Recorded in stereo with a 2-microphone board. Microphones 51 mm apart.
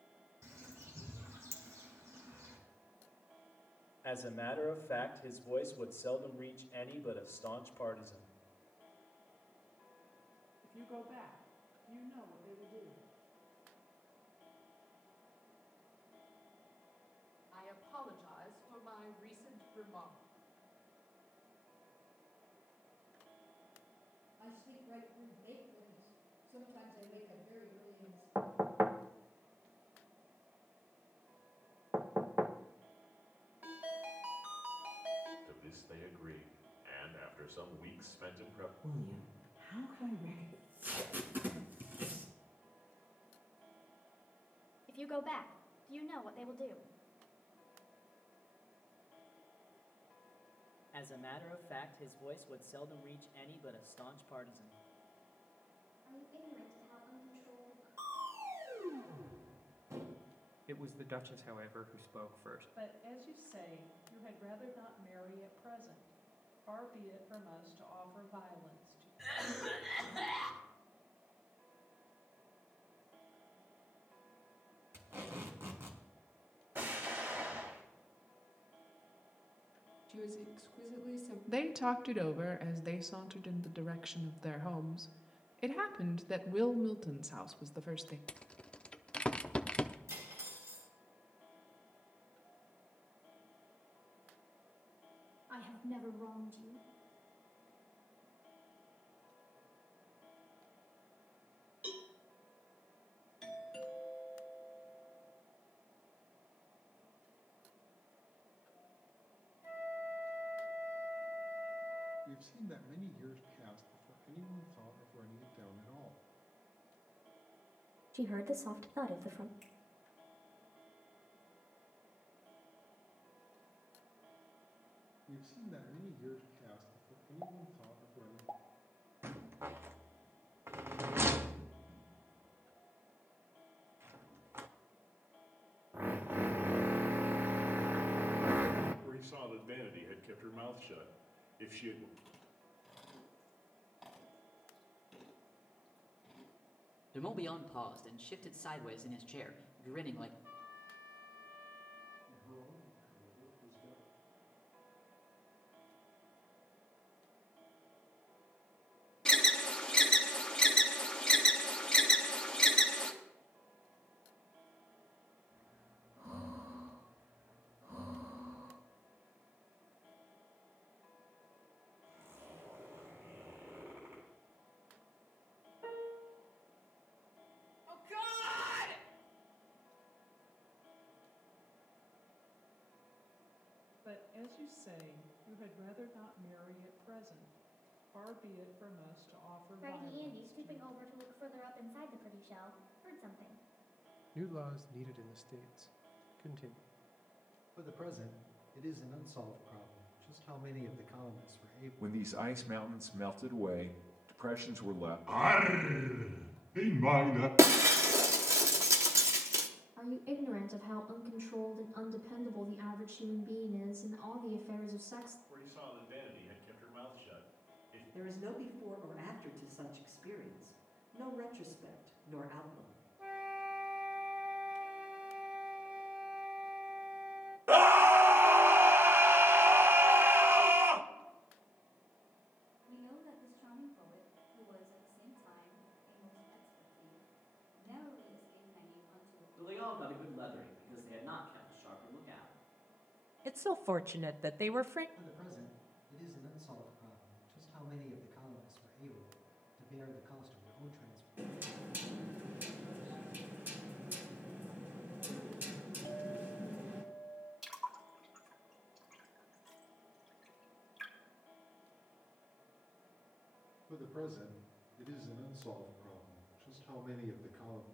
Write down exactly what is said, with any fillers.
As a matter of fact, his voice would seldom reach any but a staunch partisan. If you go back, you know what they will do. I apologize for my recent remark. I sleep right through eight minutes. Sometimes I wake up very early in the To this they agreed, and after some weeks spent in prep... William, how can I recognize... If you go back, you know what they will do. As a matter of fact, his voice would seldom reach any but a staunch partisan. Are you ignorant to how uncontrolled... It was the Duchess, however, who spoke first. But as you say, you had rather not marry at present. Far be it from us to offer violence to... She was exquisitely simple. They talked it over as they sauntered in the direction of their homes. It happened that Will Milton's house was the first thing. I have never wronged you. We have seen that many years passed before anyone thought of writing it down at all. She heard the soft thud of the front. We have seen that many years passed before anyone thought of writing. Where he saw that vanity had kept her mouth shut. If she had... De Morbihan paused and shifted sideways in his chair, grinning like... But as you say, you had rather not marry at present. Far be it from us to offer violence. Raggedy Andy, stooping over to look further up inside the pretty shell, heard something. New laws needed in the States. Continue. For the present, it is an unsolved problem. Just how many of the colonists were able... When these ice mountains melted away, depressions were left. Arrgh! They mind that... Are you ignorant of how uncontrolled and undependable the average human being is in all the affairs of sex? Where you saw that vanity had kept her mouth shut. If there is no before or after to such experience, no retrospect nor outlook. We know that this charming poet, who was at the same time a most expert thief, narrowly escaped hanging unto... So they all got a good leathering because they had not kept a sharper lookout. It's so fortunate that they were free. For the present, it is an unsolved problem just how many of the colonists were able to bear the cost of their own transport. For the present, it is an unsolved problem just how many of the colonists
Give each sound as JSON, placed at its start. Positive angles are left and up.
{"t": 0.4, "sound": "a bird", "side_deg": -80, "distance_m": 2.5}
{"t": 4.0, "sound": "a man speaking", "side_deg": 70, "distance_m": 2.0}
{"t": 10.6, "sound": "a woman speaking", "side_deg": -75, "distance_m": 2.5}
{"t": 17.5, "sound": "a woman speaking", "side_deg": -10, "distance_m": 4.5}
{"t": 24.4, "sound": "a woman speaking", "side_deg": -60, "distance_m": 8.5}
{"t": 28.4, "sound": "knocking", "side_deg": -55, "distance_m": 0.8}
{"t": 33.6, "sound": "a ringtone", "side_deg": -45, "distance_m": 3.0}
{"t": 35.5, "sound": "a man speaking", "side_deg": -70, "distance_m": 3.5}
{"t": 38.8, "sound": "a woman speaking", "side_deg": -80, "distance_m": 3.0}
{"t": 40.5, "sound": "tape being pulled", "side_deg": -40, "distance_m": 3.0}
{"t": 44.9, "sound": "a woman speaking", "side_deg": 15, "distance_m": 2.0}
{"t": 50.9, "sound": "a man speaking", "side_deg": 45, "distance_m": 0.8}
{"t": 56.0, "sound": "a woman speaking", "side_deg": -80, "distance_m": 4.5}
{"t": 58.0, "sound": "crushing", "side_deg": -70, "distance_m": 0.9}
{"t": 60.7, "sound": "a man speaking", "side_deg": -55, "distance_m": 0.9}
{"t": 62.8, "sound": "a woman speaking", "side_deg": -40, "distance_m": 5.5}
{"t": 69.2, "sound": "a cough", "side_deg": -10, "distance_m": 5.5}
{"t": 74.9, "sound": "tape being pulled", "side_deg": -60, "distance_m": 2.5}
{"t": 76.8, "sound": "an explosion", "side_deg": -55, "distance_m": 2.5}
{"t": 80.1, "sound": "a woman speaking", "side_deg": -5, "distance_m": 4.5}
{"t": 81.5, "sound": "a woman speaking", "side_deg": -10, "distance_m": 0.9}
{"t": 88.3, "sound": "a rattle", "side_deg": 20, "distance_m": 0.5}
{"t": 90.1, "sound": "cutlery clinking", "side_deg": -75, "distance_m": 4.0}
{"t": 95.5, "sound": "a woman speaking", "side_deg": -50, "distance_m": 3.0}
{"t": 101.8, "sound": "a cowbell", "side_deg": -40, "distance_m": 2.5}
{"t": 103.4, "sound": "a doorbell", "side_deg": 5, "distance_m": 3.0}
{"t": 109.6, "sound": "a flute", "side_deg": -75, "distance_m": 5.5}
{"t": 112.2, "sound": "a man speaking", "side_deg": -25, "distance_m": 1.6}
{"t": 118.1, "sound": "a woman speaking", "side_deg": -70, "distance_m": 1.4}
{"t": 119.6, "sound": "a finger snap", "side_deg": -10, "distance_m": 4.5}
{"t": 125.3, "sound": "a man speaking", "side_deg": -15, "distance_m": 2.0}
{"t": 127.4, "sound": "a pop", "side_deg": -20, "distance_m": 1.0}
{"t": 129.2, "sound": "a rattle", "side_deg": -55, "distance_m": 0.5}
{"t": 135.9, "sound": "a drill", "side_deg": -45, "distance_m": 0.7}
{"t": 139.0, "sound": "a man speaking", "side_deg": -75, "distance_m": 2.5}
{"t": 142.2, "sound": "chewing", "side_deg": -5, "distance_m": 4.5}
{"t": 147.1, "sound": "a man speaking", "side_deg": 25, "distance_m": 1.5}
{"t": 150.4, "sound": "a trumpet", "side_deg": -65, "distance_m": 3.5}
{"t": 152.3, "sound": "a man speaking", "side_deg": -90, "distance_m": 8.5}
{"t": 159.2, "sound": "an alarm", "side_deg": 15, "distance_m": 1.7}
{"t": 165.5, "sound": "breathing", "side_deg": -80, "distance_m": 8.0}
{"t": 172.1, "sound": "a zipper", "side_deg": -65, "distance_m": 8.0}
{"t": 175.8, "sound": "a piano", "side_deg": -75, "distance_m": 5.0}
{"t": 177.9, "sound": "a shout", "side_deg": -65, "distance_m": 4.5}
{"t": 184.0, "sound": "a woman speaking", "side_deg": -75, "distance_m": 3.5}
{"t": 189.8, "sound": "a woman speaking", "side_deg": -85, "distance_m": 4.5}
{"t": 194.3, "sound": "a man speaking", "side_deg": -10, "distance_m": 0.6}
{"t": 197.8, "sound": "a man speaking", "side_deg": -45, "distance_m": 3.5}
{"t": 202.0, "sound": "a man speaking", "side_deg": -65, "distance_m": 1.2}
{"t": 205.3, "sound": "singing", "side_deg": -20, "distance_m": 1.8}
{"t": 207.6, "sound": "breaking glass", "side_deg": -75, "distance_m": 1.0}
{"t": 210.0, "sound": "a woman speaking", "side_deg": -55, "distance_m": 7.0}
{"t": 215.5, "sound": "a man speaking", "side_deg": -70, "distance_m": 7.0}
{"t": 218.1, "sound": "a man speaking", "side_deg": -85, "distance_m": 7.5}
{"t": 223.2, "sound": "a flute", "side_deg": -20, "distance_m": 0.7}
{"t": 227.7, "sound": "a scream", "side_deg": -50, "distance_m": 0.7}
{"t": 232.9, "sound": "a woman speaking", "side_deg": -85, "distance_m": 7.5}
{"t": 239.6, "sound": "a man speaking", "side_deg": -85, "distance_m": 8.0}
{"t": 243.4, "sound": "a woman speaking", "side_deg": -60, "distance_m": 0.6}
{"t": 245.2, "sound": "a man speaking", "side_deg": -15, "distance_m": 8.5}
{"t": 251.4, "sound": "knocking", "side_deg": -40, "distance_m": 2.0}
{"t": 256.0, "sound": "a clink", "side_deg": 90, "distance_m": 2.0}
{"t": 257.6, "sound": "a splash", "side_deg": -10, "distance_m": 3.5}
{"t": 263.9, "sound": "a man speaking", "side_deg": -35, "distance_m": 6.5}